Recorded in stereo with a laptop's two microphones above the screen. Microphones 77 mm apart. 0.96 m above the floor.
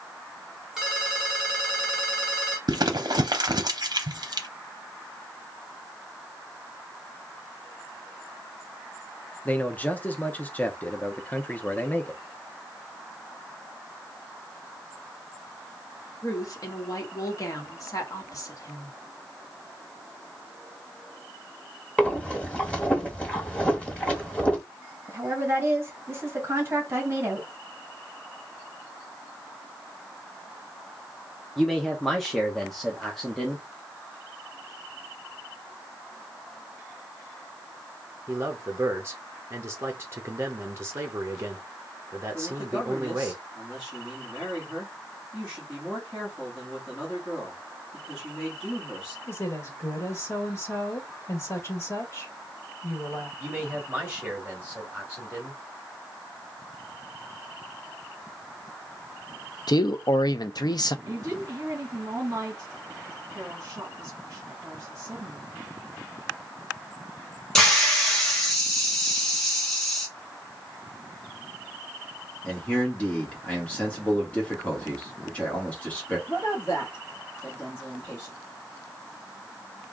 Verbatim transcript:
They know just as much as Jeff did about the countries where they make it. Ruth, in a white wool gown, sat opposite him. However that is, this is the contract I've made out. You may have my share then, said Oxenden. He loved the birds, and disliked to condemn them to slavery again, but that seemed the only way. Unless you mean to marry her, you should be more careful than with another girl, because you may do her. Is it as good as so-and-so, and such and such? You will laugh. You may have my share then, said Oxenden. Two or even three sons. You didn't hear anything all night? Carol shot this question at Darcy suddenly. And here indeed I am sensible of difficulties, which I almost despair. What of that? Said Denzil impatiently.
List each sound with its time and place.
0.8 s a ringtone: 5° right (ahead or behind), 1.7 m
2.7 s crumpling: 65° right (ahead or behind), 0.6 m
9.4 s a man speaking: 20° left (ahead or behind), 0.6 m
16.2 s a woman speaking: 50° left (ahead or behind), 1.1 m
22.0 s breathing: 15° left (ahead or behind), 1.2 m
25.1 s a woman speaking: 35° right (ahead or behind), 1.4 m
31.6 s a man speaking: 5° left (ahead or behind), 0.6 m
38.3 s a man speaking: 35° right (ahead or behind), 0.6 m
42.3 s a man speaking: 5° left (ahead or behind), 1.6 m
49.3 s a woman speaking: 40° left (ahead or behind), 1.2 m
53.4 s a man speaking: 20° right (ahead or behind), 1.8 m
59.7 s a man speaking: 60° left (ahead or behind), 0.5 m
61.0 s a woman speaking: 40° right (ahead or behind), 1.5 m
67.5 s a hiss: 10° left (ahead or behind), 1.2 m
72.5 s a man speaking: 15° left (ahead or behind), 1.5 m
76.3 s a woman speaking: 25° left (ahead or behind), 1.1 m